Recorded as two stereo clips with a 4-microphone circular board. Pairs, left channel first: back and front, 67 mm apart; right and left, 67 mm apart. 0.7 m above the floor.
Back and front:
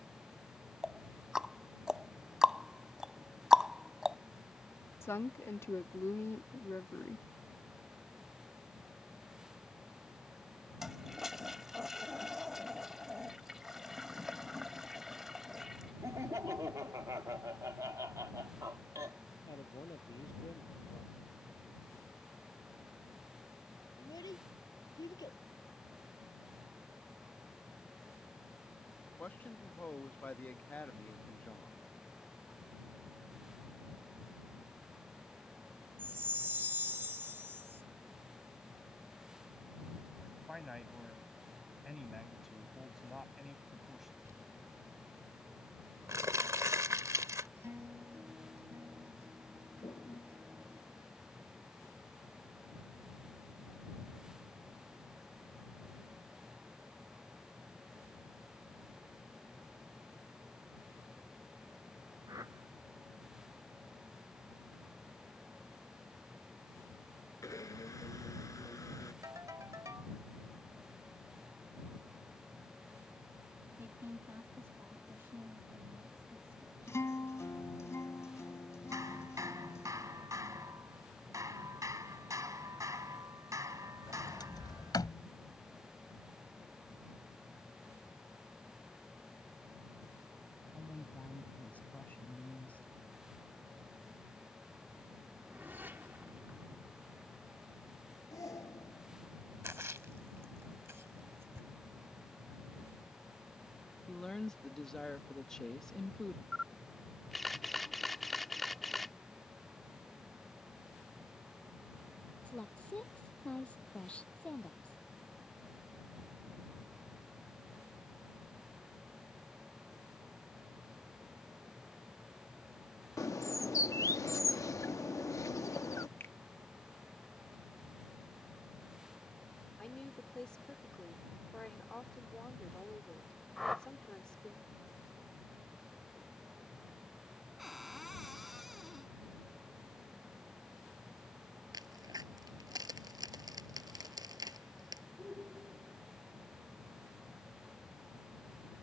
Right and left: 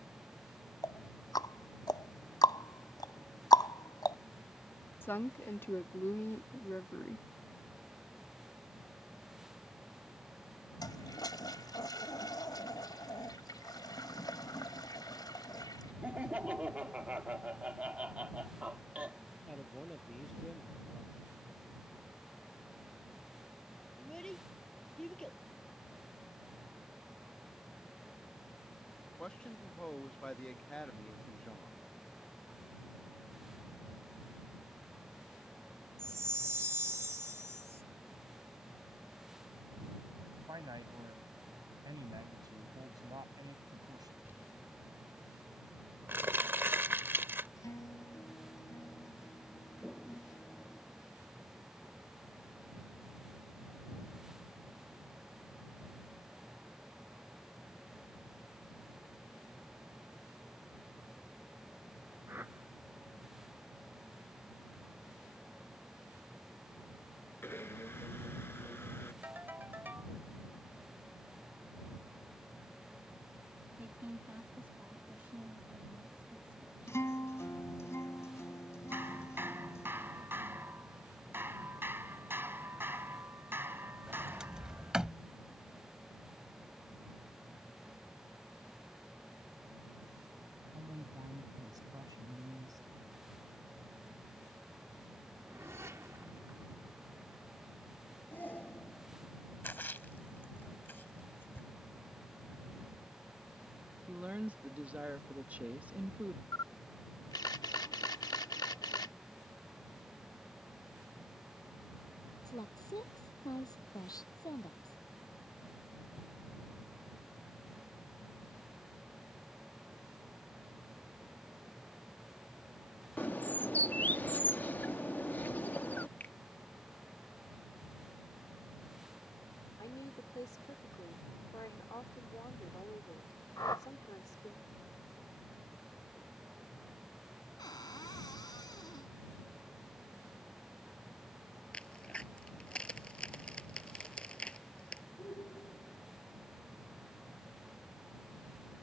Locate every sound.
0.8 s ticking: 80° right
5.0 s a woman speaking: 140° right
10.8 s a toilet flushing: 85° right
16.0 s laughter: 25° left
19.5 s a man speaking: straight behind
24.0 s a child speaking: 170° right
29.2 s a man speaking: 150° right
36.0 s a chime: 50° left
40.5 s a man speaking: 85° left
44.2 s crumpling: 35° left
47.6 s a guitar: 55° right
49.8 s a toilet flushing: straight behind
62.3 s a whoosh: 30° left
67.4 s a blender: 145° right
69.2 s a ringtone: 30° left
73.8 s a woman speaking: 35° left
76.9 s a guitar: 135° right
78.9 s hammering: 35° left
84.1 s a sliding door: 170° left
90.7 s a woman speaking: 110° left
95.3 s a whoosh: 55° left
98.3 s a shout: 150° right
99.6 s a splash: 40° right
104.1 s a woman speaking: 110° left
106.5 s a camera shutter: 95° right
112.5 s a woman speaking: 110° right
123.2 s a bird: 150° right
126.2 s a finger snap: 145° right
129.8 s a woman speaking: 105° right
133.6 s a whoosh: 95° right
137.6 s a cupboard door: 90° right
141.7 s a crack: 15° right
145.2 s a shout: 75° right